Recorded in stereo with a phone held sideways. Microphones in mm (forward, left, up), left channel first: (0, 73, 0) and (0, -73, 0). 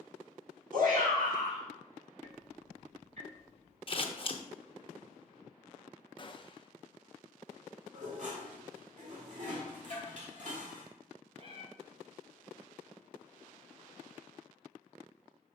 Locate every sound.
0.7 s a shout: 75° right (ahead or behind), 3 m
2.2 s ticking: 55° right (ahead or behind), 2.5 m
3.9 s scissors: 35° left (ahead or behind), 0.7 m
6.2 s a gunshot: 35° left (ahead or behind), 0.6 m
7.9 s dishes clattering: 55° right (ahead or behind), 1.8 m
11.4 s a cat meowing: 45° right (ahead or behind), 1.2 m